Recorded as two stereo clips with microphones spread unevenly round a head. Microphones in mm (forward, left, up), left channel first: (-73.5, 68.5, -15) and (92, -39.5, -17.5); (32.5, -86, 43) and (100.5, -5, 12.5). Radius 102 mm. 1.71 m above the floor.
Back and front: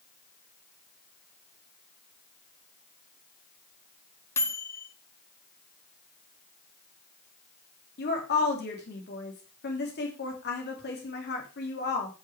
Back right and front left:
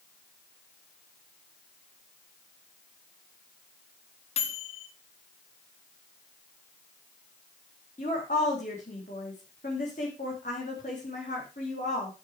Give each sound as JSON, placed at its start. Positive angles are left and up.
{"t": 4.4, "sound": "a microwave", "azimuth_deg": -135, "distance_m": 0.8}
{"t": 8.0, "sound": "a woman speaking", "azimuth_deg": -170, "distance_m": 3.0}